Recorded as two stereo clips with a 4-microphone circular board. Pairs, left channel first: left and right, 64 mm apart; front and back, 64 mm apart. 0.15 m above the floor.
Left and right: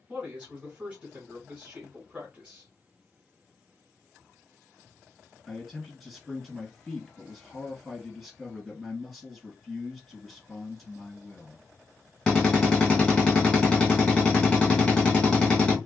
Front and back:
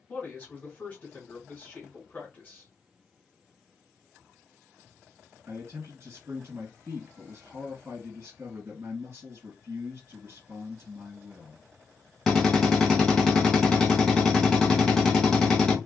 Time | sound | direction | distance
0.1 | a man speaking | 30° right | 1.3 m
5.5 | a man speaking | 175° right | 1.9 m
12.3 | a drill | 50° left | 1.5 m